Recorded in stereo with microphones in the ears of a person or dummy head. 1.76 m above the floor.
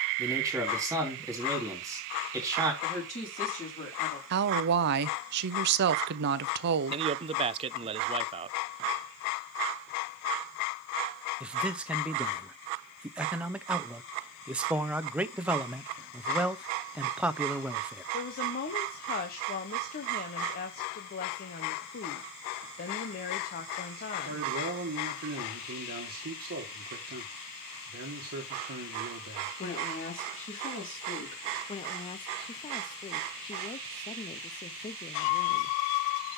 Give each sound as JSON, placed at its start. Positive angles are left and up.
{"t": 0.2, "sound": "a man speaking", "side_deg": -5, "distance_m": 2.5}
{"t": 2.8, "sound": "a woman speaking", "side_deg": 35, "distance_m": 4.5}
{"t": 4.3, "sound": "a woman speaking", "side_deg": -55, "distance_m": 0.8}
{"t": 6.9, "sound": "a man speaking", "side_deg": -30, "distance_m": 0.6}
{"t": 11.4, "sound": "a man speaking", "side_deg": -5, "distance_m": 0.7}
{"t": 18.1, "sound": "a woman speaking", "side_deg": 50, "distance_m": 1.1}
{"t": 24.2, "sound": "a man speaking", "side_deg": -50, "distance_m": 2.0}
{"t": 29.6, "sound": "a woman speaking", "side_deg": 40, "distance_m": 4.0}
{"t": 31.7, "sound": "a woman speaking", "side_deg": 25, "distance_m": 0.6}